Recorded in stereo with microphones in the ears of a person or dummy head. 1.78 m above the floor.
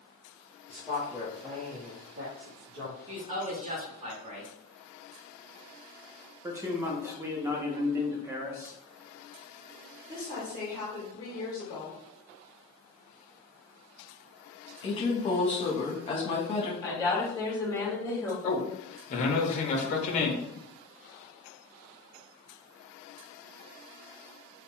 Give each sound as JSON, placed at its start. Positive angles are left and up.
{"t": 0.7, "sound": "a woman speaking", "side_deg": -5, "distance_m": 0.9}
{"t": 3.1, "sound": "a woman speaking", "side_deg": -40, "distance_m": 0.8}
{"t": 6.4, "sound": "a man speaking", "side_deg": -15, "distance_m": 0.6}
{"t": 10.1, "sound": "a woman speaking", "side_deg": 20, "distance_m": 1.2}
{"t": 14.8, "sound": "a woman speaking", "side_deg": 35, "distance_m": 0.8}
{"t": 16.8, "sound": "a woman speaking", "side_deg": 20, "distance_m": 1.0}
{"t": 18.4, "sound": "a man speaking", "side_deg": 40, "distance_m": 0.7}